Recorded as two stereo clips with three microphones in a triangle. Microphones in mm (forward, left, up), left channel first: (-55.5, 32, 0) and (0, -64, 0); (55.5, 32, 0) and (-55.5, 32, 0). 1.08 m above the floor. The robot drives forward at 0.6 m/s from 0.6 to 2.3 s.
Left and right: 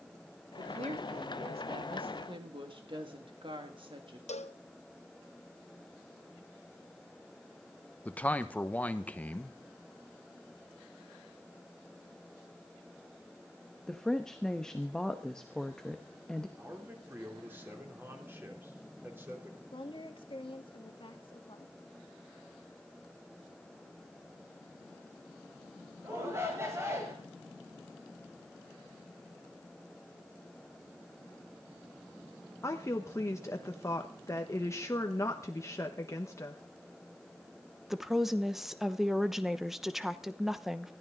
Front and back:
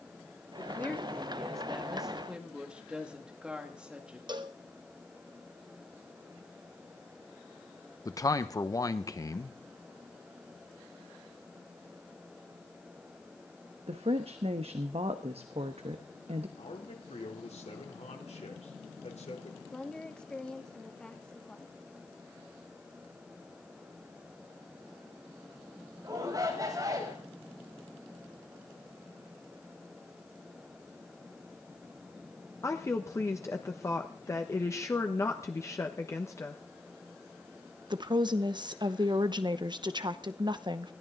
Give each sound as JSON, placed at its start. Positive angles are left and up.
{"t": 0.6, "sound": "a woman speaking", "azimuth_deg": -70, "distance_m": 2.0}
{"t": 4.3, "sound": "a cowbell", "azimuth_deg": 130, "distance_m": 0.9}
{"t": 8.1, "sound": "a man speaking", "azimuth_deg": 50, "distance_m": 1.1}
{"t": 13.9, "sound": "a woman speaking", "azimuth_deg": -155, "distance_m": 1.0}
{"t": 16.6, "sound": "a man speaking", "azimuth_deg": 10, "distance_m": 3.0}
{"t": 19.7, "sound": "a woman speaking", "azimuth_deg": 80, "distance_m": 1.9}
{"t": 26.0, "sound": "a shout", "azimuth_deg": -125, "distance_m": 7.0}
{"t": 32.6, "sound": "a woman speaking", "azimuth_deg": 60, "distance_m": 1.1}
{"t": 37.9, "sound": "a woman speaking", "azimuth_deg": -145, "distance_m": 0.9}